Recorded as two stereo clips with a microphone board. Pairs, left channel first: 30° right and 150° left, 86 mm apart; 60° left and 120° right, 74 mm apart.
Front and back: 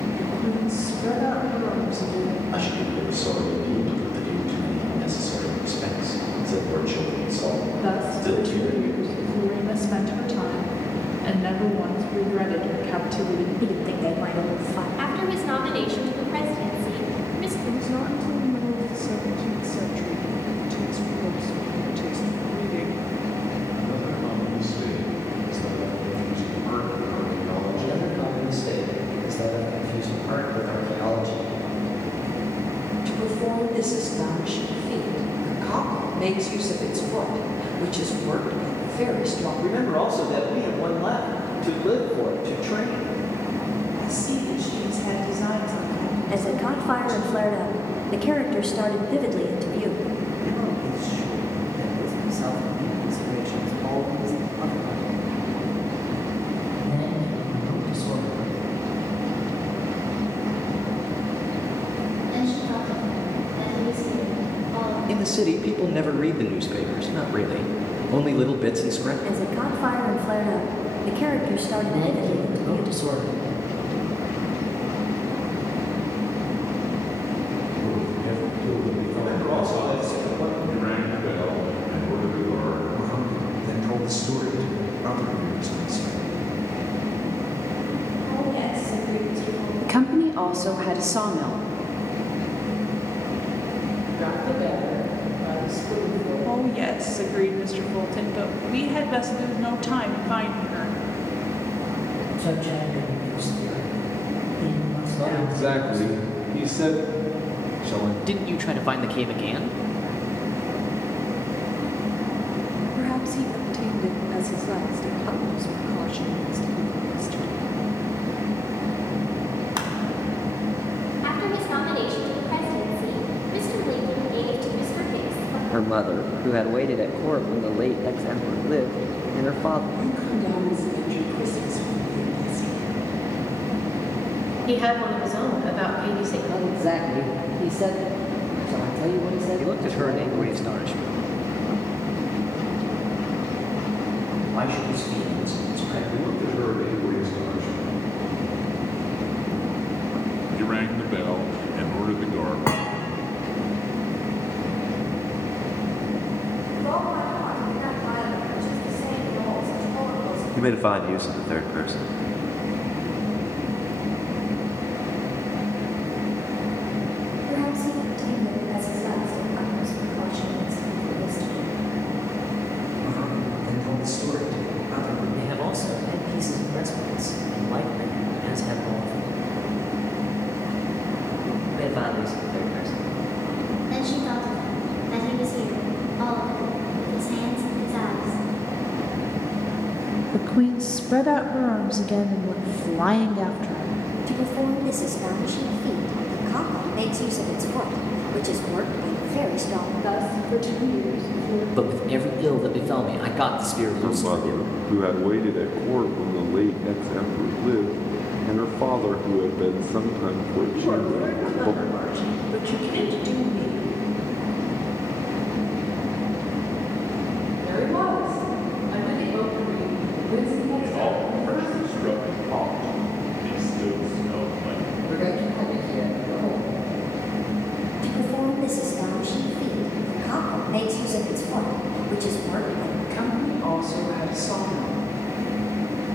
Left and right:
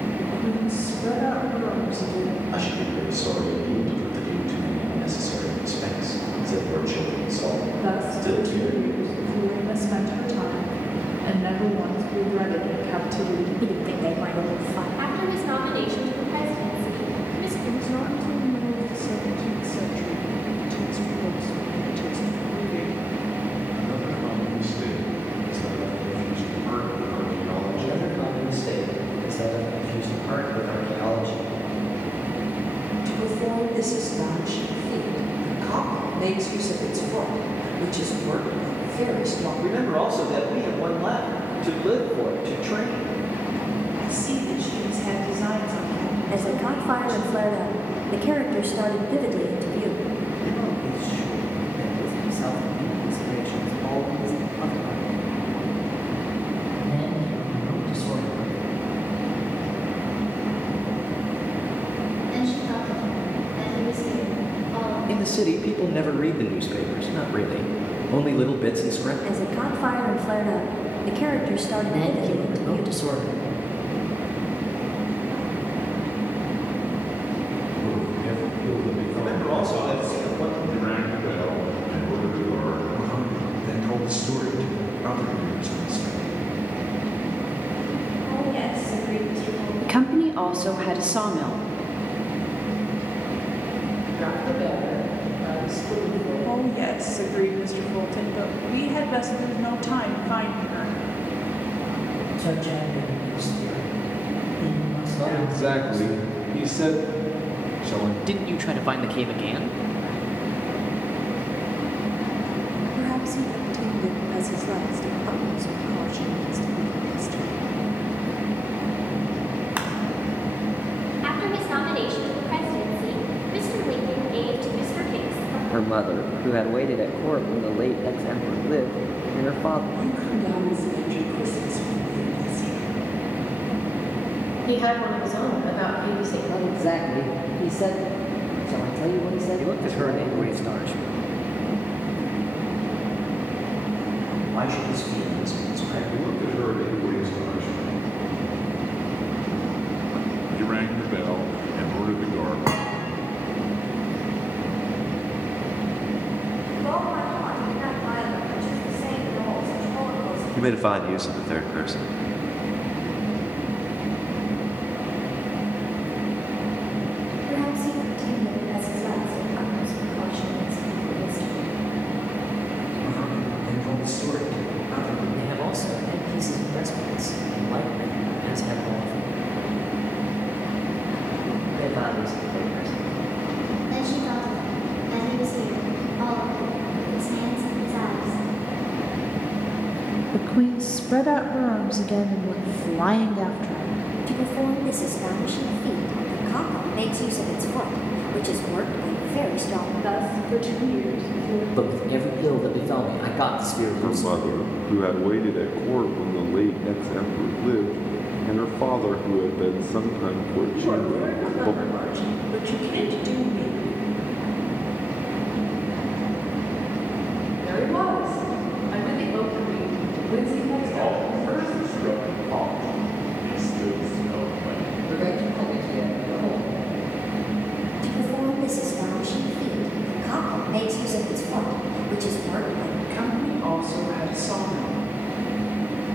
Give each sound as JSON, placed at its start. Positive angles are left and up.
{"t": 0.2, "sound": "a woman speaking", "azimuth_deg": 15, "distance_m": 1.7}
{"t": 2.5, "sound": "a man speaking", "azimuth_deg": -155, "distance_m": 4.0}
{"t": 7.8, "sound": "a woman speaking", "azimuth_deg": -105, "distance_m": 1.5}
{"t": 13.6, "sound": "a woman speaking", "azimuth_deg": -70, "distance_m": 0.8}
{"t": 15.0, "sound": "a woman speaking", "azimuth_deg": -125, "distance_m": 1.7}
{"t": 17.7, "sound": "a woman speaking", "azimuth_deg": 25, "distance_m": 0.6}
{"t": 23.7, "sound": "a man speaking", "azimuth_deg": -65, "distance_m": 4.5}
{"t": 27.8, "sound": "a man speaking", "azimuth_deg": 10, "distance_m": 3.0}
{"t": 33.0, "sound": "a woman speaking", "azimuth_deg": -130, "distance_m": 2.0}
{"t": 39.6, "sound": "a man speaking", "azimuth_deg": -60, "distance_m": 1.0}
{"t": 44.0, "sound": "a woman speaking", "azimuth_deg": -55, "distance_m": 3.5}
{"t": 46.3, "sound": "a woman speaking", "azimuth_deg": -105, "distance_m": 1.2}
{"t": 50.4, "sound": "a man speaking", "azimuth_deg": 110, "distance_m": 1.5}
{"t": 56.8, "sound": "a man speaking", "azimuth_deg": -15, "distance_m": 3.0}
{"t": 62.3, "sound": "a woman speaking", "azimuth_deg": 160, "distance_m": 2.0}
{"t": 65.1, "sound": "a man speaking", "azimuth_deg": 85, "distance_m": 0.7}
{"t": 69.2, "sound": "a woman speaking", "azimuth_deg": 175, "distance_m": 1.2}
{"t": 71.8, "sound": "a man speaking", "azimuth_deg": 150, "distance_m": 1.7}
{"t": 77.8, "sound": "a man speaking", "azimuth_deg": 0, "distance_m": 4.0}
{"t": 79.1, "sound": "a man speaking", "azimuth_deg": 145, "distance_m": 2.5}
{"t": 80.7, "sound": "a man speaking", "azimuth_deg": 35, "distance_m": 2.5}
{"t": 82.9, "sound": "a man speaking", "azimuth_deg": 170, "distance_m": 2.0}
{"t": 88.2, "sound": "a woman speaking", "azimuth_deg": -15, "distance_m": 3.5}
{"t": 89.8, "sound": "a woman speaking", "azimuth_deg": 175, "distance_m": 0.7}
{"t": 94.2, "sound": "a woman speaking", "azimuth_deg": 155, "distance_m": 4.5}
{"t": 96.5, "sound": "a woman speaking", "azimuth_deg": 50, "distance_m": 0.9}
{"t": 102.4, "sound": "a man speaking", "azimuth_deg": 30, "distance_m": 2.5}
{"t": 105.2, "sound": "a man speaking", "azimuth_deg": -165, "distance_m": 1.3}
{"t": 108.3, "sound": "a man speaking", "azimuth_deg": -80, "distance_m": 0.6}
{"t": 113.0, "sound": "a woman speaking", "azimuth_deg": -100, "distance_m": 1.0}
{"t": 119.8, "sound": "crushing", "azimuth_deg": 175, "distance_m": 1.0}
{"t": 121.2, "sound": "a woman speaking", "azimuth_deg": -45, "distance_m": 2.0}
{"t": 125.7, "sound": "a man speaking", "azimuth_deg": 30, "distance_m": 0.6}
{"t": 129.9, "sound": "a woman speaking", "azimuth_deg": -75, "distance_m": 3.0}
{"t": 134.7, "sound": "a woman speaking", "azimuth_deg": 65, "distance_m": 2.0}
{"t": 136.5, "sound": "a man speaking", "azimuth_deg": 95, "distance_m": 0.8}
{"t": 139.6, "sound": "a man speaking", "azimuth_deg": -140, "distance_m": 0.7}
{"t": 144.5, "sound": "a man speaking", "azimuth_deg": -150, "distance_m": 3.0}
{"t": 146.1, "sound": "a man speaking", "azimuth_deg": 5, "distance_m": 1.5}
{"t": 150.5, "sound": "a man speaking", "azimuth_deg": -110, "distance_m": 0.7}
{"t": 152.7, "sound": "a thud", "azimuth_deg": -85, "distance_m": 1.0}
{"t": 156.8, "sound": "a woman speaking", "azimuth_deg": -15, "distance_m": 3.5}
{"t": 160.6, "sound": "a man speaking", "azimuth_deg": -45, "distance_m": 0.6}
{"t": 167.5, "sound": "a woman speaking", "azimuth_deg": 175, "distance_m": 3.0}
{"t": 173.0, "sound": "a man speaking", "azimuth_deg": 120, "distance_m": 3.0}
{"t": 175.3, "sound": "a man speaking", "azimuth_deg": -160, "distance_m": 1.4}
{"t": 181.7, "sound": "a man speaking", "azimuth_deg": -115, "distance_m": 1.9}
{"t": 183.9, "sound": "a woman speaking", "azimuth_deg": -110, "distance_m": 2.0}
{"t": 190.3, "sound": "a woman speaking", "azimuth_deg": 25, "distance_m": 0.6}
{"t": 194.3, "sound": "a woman speaking", "azimuth_deg": 110, "distance_m": 1.0}
{"t": 200.0, "sound": "a woman speaking", "azimuth_deg": -55, "distance_m": 1.5}
{"t": 201.8, "sound": "a man speaking", "azimuth_deg": 60, "distance_m": 1.0}
{"t": 204.0, "sound": "a man speaking", "azimuth_deg": 105, "distance_m": 0.6}
{"t": 210.7, "sound": "a woman speaking", "azimuth_deg": -80, "distance_m": 1.8}
{"t": 217.6, "sound": "a woman speaking", "azimuth_deg": 155, "distance_m": 4.0}
{"t": 220.8, "sound": "a man speaking", "azimuth_deg": -140, "distance_m": 1.1}
{"t": 225.1, "sound": "a man speaking", "azimuth_deg": -85, "distance_m": 3.0}
{"t": 228.0, "sound": "a woman speaking", "azimuth_deg": -85, "distance_m": 3.0}
{"t": 233.0, "sound": "a woman speaking", "azimuth_deg": -70, "distance_m": 2.5}